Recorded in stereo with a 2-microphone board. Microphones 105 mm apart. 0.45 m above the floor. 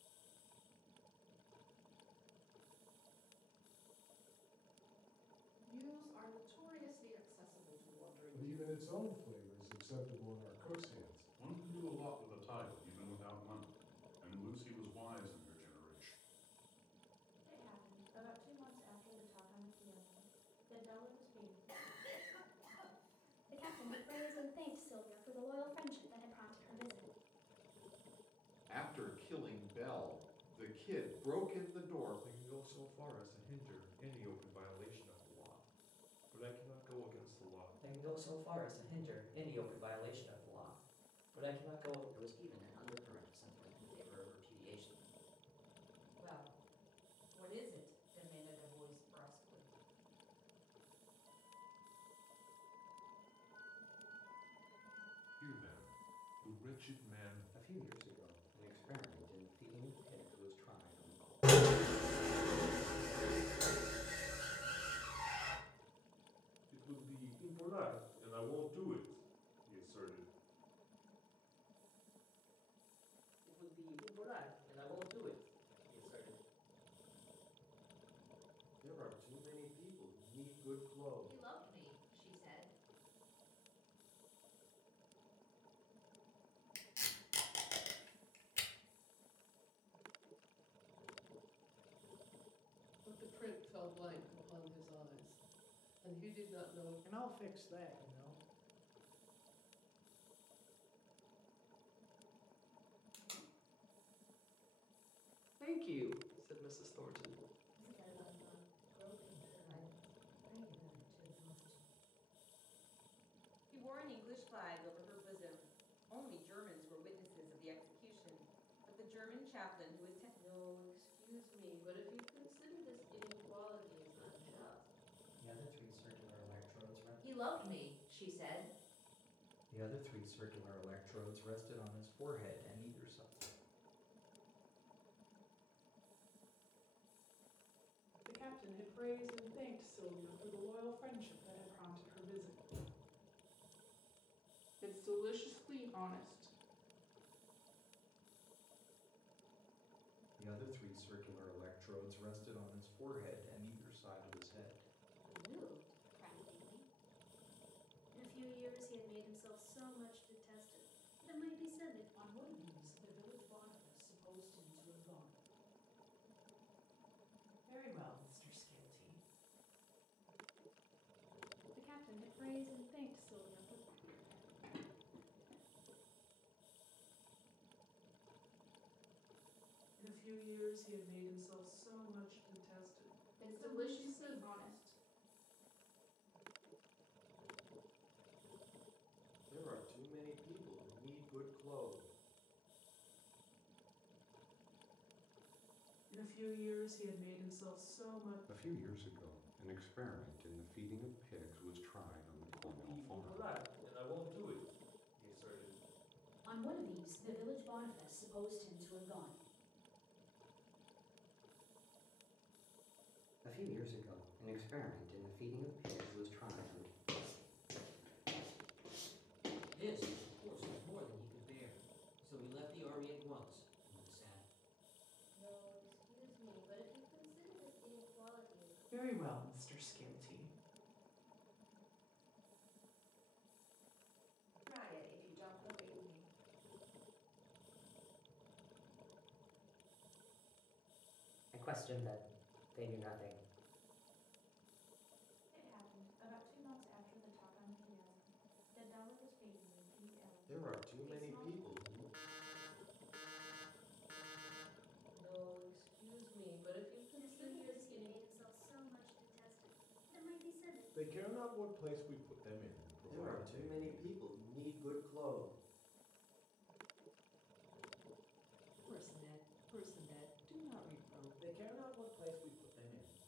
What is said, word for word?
Views are notoriously accessible to wandering. But even its own flavor is acceptable in our cook's hands. One can do a lot with a title, even without money. And Lucy was wise in her generation. It happened about two months after the talk on the piano that Bella was being. The captain had praised and thanked Sylvia for the loyal friendship that had prompted her visit. After killing Belle, the kid broke in the door. I can go so far as to hinder any open violation of the law. But I cannot go against the law. I can go so far as to hinder any open violation of the law. But I cannot go... There was even an undercurrent of sentiment in favor of repudiation. Well, what is it? Demanded a voice brusquely. Here then, the wretched man... A few years ago, we experimented in feeding the pig who was trying on the cold. It would be impolite, and I won't do it, he asserted. It would be impolite, and I won't do it, he asserted. There are too many people who need good clothes. He loved me, she said. But the print fell blank upon his eyes, and he did not know. And I'll fix that, you know. Thank you, said Missus Thornton. He wore an English flag over her bosom. Only Germans were witnesses of the execution. But the German chaplain who attended... No, excuse me, but if you consider this inequality as unjust... The other three circular electrodes... He loved me, she said. The other three circular electrodes rested on his forehead and either side. The captain had praised and thanked Sylvia for the loyal friendship that had prompted her visit. It's deliciously honest. The other three circular electrodes rested on his forehead and either side of his head. He moved practically. In a few years, he had made himself so much detested that it might be said that on one of these, the village Barnabas supposed him to have gone. Very well, Mister Skelty. The captain had praised and thanked Sylvia for In a few years, he had made himself so much detested. It's deliciously honest. There are too many people who need good clothes. In a few years, he had made himself so much... A few years ago, an experiment in the feeding of pigs was tried on the Cornell farm. Right, and I won't do it, he asserted. On one of these, the village Boniface supposed him to have gone. A few years ago, an experiment in the feeding of pigs was tried on... This, of course, was more than he could bear, so he left the army at once, and was sad. No, excuse me, but if you consider this inequality... Very well, Mister Skelty. Try it if you don't believe me. I question that they knew nothing. It happened about two months after the talk on the piano that Bella was bathing in Pete Allen. There are too many people who... No, excuse me, but if you consider this he made himself so much detested, it might be said that... They care not what place we put them in. There are too many people who need good clothes. Person that, person that, do not reproach. They care not what place we put them in.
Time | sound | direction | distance
5.7 | a woman speaking | 35° right (ahead or behind) | 1.6 m
8.3 | a man speaking | 55° right (ahead or behind) | 1.9 m
11.4 | a man speaking | 15° right (ahead or behind) | 1.4 m
17.5 | a woman speaking | 40° right (ahead or behind) | 1.3 m
21.7 | a cough | 20° left (ahead or behind) | 1.0 m
23.5 | a woman speaking | 25° left (ahead or behind) | 1.1 m
28.7 | a man speaking | 5° right (ahead or behind) | 0.9 m
32.2 | a man speaking | 15° left (ahead or behind) | 0.8 m
37.8 | a man speaking | 60° right (ahead or behind) | 1.4 m
42.1 | a man speaking | centre (ahead or behind) | 1.2 m
46.2 | a woman speaking | 50° right (ahead or behind) | 1.8 m
51.3 | a flute | 35° right (ahead or behind) | 1.6 m
55.4 | a man speaking | 15° right (ahead or behind) | 0.9 m
57.5 | a man speaking | 25° left (ahead or behind) | 0.8 m
61.4 | a drill | 10° left (ahead or behind) | 1.1 m
66.7 | a man speaking | 25° right (ahead or behind) | 1.8 m
73.5 | a man speaking | 30° right (ahead or behind) | 1.8 m
78.8 | a man speaking | 20° right (ahead or behind) | 0.9 m
81.3 | a woman speaking | 10° right (ahead or behind) | 1.5 m
86.8 | tape being pulled | 25° left (ahead or behind) | 0.6 m
93.0 | a woman speaking | 5° left (ahead or behind) | 1.2 m
97.0 | a man speaking | 5° left (ahead or behind) | 0.8 m
103.1 | tape being pulled | 60° right (ahead or behind) | 0.5 m
105.6 | a woman speaking | 5° left (ahead or behind) | 0.7 m
107.8 | a woman speaking | 55° right (ahead or behind) | 2.5 m
113.7 | a woman speaking | 5° left (ahead or behind) | 1.4 m
120.4 | a woman speaking | 20° right (ahead or behind) | 1.7 m
125.4 | a man speaking | 55° right (ahead or behind) | 2.5 m
127.2 | a woman speaking | 50° right (ahead or behind) | 1.9 m
129.7 | a man speaking | 25° left (ahead or behind) | 1.0 m
133.3 | a crack | 25° right (ahead or behind) | 1.5 m
138.3 | a woman speaking | 10° right (ahead or behind) | 1.4 m
142.7 | a thud | 85° right | 1.7 m
144.8 | a woman speaking | 5° right (ahead or behind) | 1.0 m
150.4 | a man speaking | 30° right (ahead or behind) | 0.8 m
155.2 | a woman speaking | 5° right (ahead or behind) | 0.9 m
158.1 | a woman speaking | 5° left (ahead or behind) | 1.0 m
162.2 | a woman speaking | 50° right (ahead or behind) | 1.9 m
167.7 | a woman speaking | 50° right (ahead or behind) | 2.5 m
171.8 | a woman speaking | 15° right (ahead or behind) | 0.7 m
173.9 | running footsteps | 45° right (ahead or behind) | 2 m
180.0 | a woman speaking | 40° right (ahead or behind) | 1.8 m
183.4 | a woman speaking | 30° left (ahead or behind) | 0.8 m
189.5 | a man speaking | 15° right (ahead or behind) | 1.0 m
196.1 | a woman speaking | 30° left (ahead or behind) | 0.9 m
198.5 | a man speaking | centre (ahead or behind) | 0.8 m
202.5 | a man speaking | 55° right (ahead or behind) | 2.5 m
206.4 | a woman speaking | 30° right (ahead or behind) | 2 m
213.4 | a man speaking | 30° right (ahead or behind) | 0.8 m
215.8 | footsteps | 10° left (ahead or behind) | 1.0 m
219.8 | a man speaking | 5° right (ahead or behind) | 2 m
225.3 | a woman speaking | 50° right (ahead or behind) | 1.9 m
228.9 | a woman speaking | 5° left (ahead or behind) | 1.0 m
234.7 | a woman speaking | 60° right (ahead or behind) | 2 m
241.5 | a man speaking | 10° left (ahead or behind) | 0.8 m
245.5 | a woman speaking | 25° right (ahead or behind) | 1.6 m
250.5 | a man speaking | 10° right (ahead or behind) | 1.0 m
252.1 | an alarm clock | 15° right (ahead or behind) | 0.5 m
255.2 | a woman speaking | 45° right (ahead or behind) | 1.7 m
257.1 | a woman speaking | 25° right (ahead or behind) | 2.5 m
260.9 | a man speaking | 15° right (ahead or behind) | 1.0 m
263.1 | a man speaking | 35° right (ahead or behind) | 0.9 m
268.9 | a woman speaking | 10° right (ahead or behind) | 0.9 m
271.4 | a man speaking | 25° right (ahead or behind) | 1.0 m